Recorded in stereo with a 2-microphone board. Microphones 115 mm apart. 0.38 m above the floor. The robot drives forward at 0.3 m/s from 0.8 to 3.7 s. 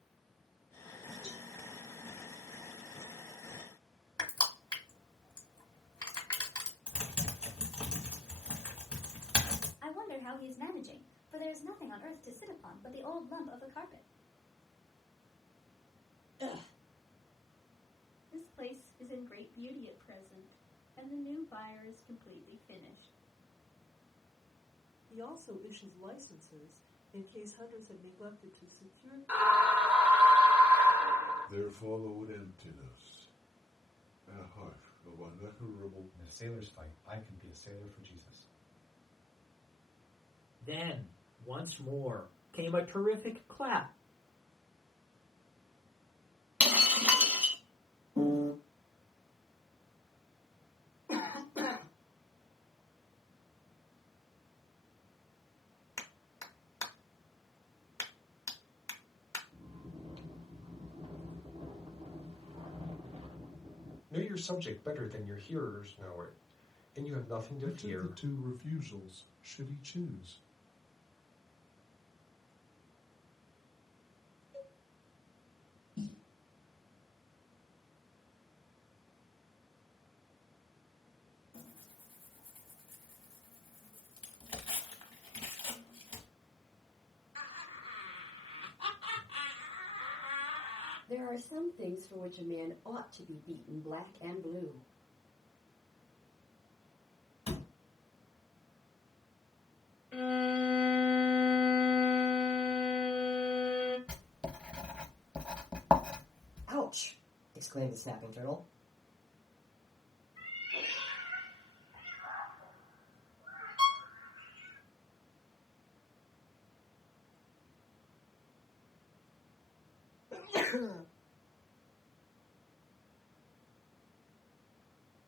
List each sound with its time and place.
1.2 s a cowbell: 35° right (ahead or behind), 1.6 m
4.2 s crushing: 40° left (ahead or behind), 1.3 m
6.9 s typing on a keyboard: 10° right (ahead or behind), 1.4 m
9.8 s a woman speaking: 30° left (ahead or behind), 1.3 m
16.4 s a gasp: 55° right (ahead or behind), 0.8 m
18.3 s a woman speaking: 20° left (ahead or behind), 1.3 m
25.1 s a woman speaking: 25° right (ahead or behind), 1.0 m
29.3 s a scream: 15° right (ahead or behind), 0.9 m
31.5 s a man speaking: 30° right (ahead or behind), 1.1 m
36.1 s a man speaking: 10° right (ahead or behind), 1.9 m
40.6 s a man speaking: 20° right (ahead or behind), 0.8 m
46.6 s breaking glass: 10° right (ahead or behind), 0.7 m
48.2 s a piano: 35° right (ahead or behind), 1.2 m
51.1 s a cough: 15° right (ahead or behind), 1.5 m
56.0 s a clap: 25° left (ahead or behind), 0.7 m
59.5 s snoring: 65° right (ahead or behind), 1.1 m
64.1 s a man speaking: 5° left (ahead or behind), 1.4 m
67.6 s a man speaking: centre (ahead or behind), 1.0 m
74.5 s a cowbell: 10° right (ahead or behind), 1.1 m
76.0 s a snare drum: 45° right (ahead or behind), 2.5 m
81.5 s tearing paper: 50° left (ahead or behind), 1.1 m
87.3 s laughter: 55° right (ahead or behind), 2.0 m
91.1 s a woman speaking: 35° right (ahead or behind), 1.0 m
97.5 s a door slam: 65° right (ahead or behind), 1.7 m
100.1 s a violin: 15° left (ahead or behind), 0.7 m
104.1 s writing: 10° right (ahead or behind), 0.6 m
106.7 s a man speaking: 35° right (ahead or behind), 1.5 m
110.4 s a cat meowing: 45° right (ahead or behind), 2 m
113.8 s a violin: 45° right (ahead or behind), 0.5 m
120.3 s a sneeze: 20° left (ahead or behind), 0.8 m